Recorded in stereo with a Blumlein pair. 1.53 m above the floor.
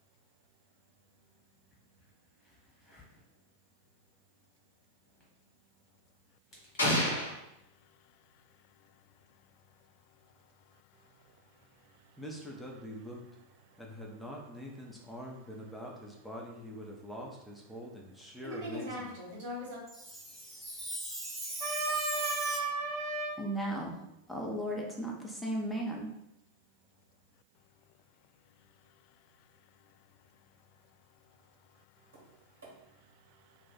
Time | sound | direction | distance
1.7 | a crack | 15° left | 1.4 m
6.8 | an explosion | 70° left | 0.7 m
12.2 | a man speaking | 5° left | 0.6 m
18.4 | a woman speaking | 50° right | 1.5 m
19.9 | a chime | straight ahead | 1.0 m
21.6 | a trumpet | 40° right | 0.8 m
23.4 | a woman speaking | 5° left | 0.6 m
32.1 | tapping | 70° right | 1.2 m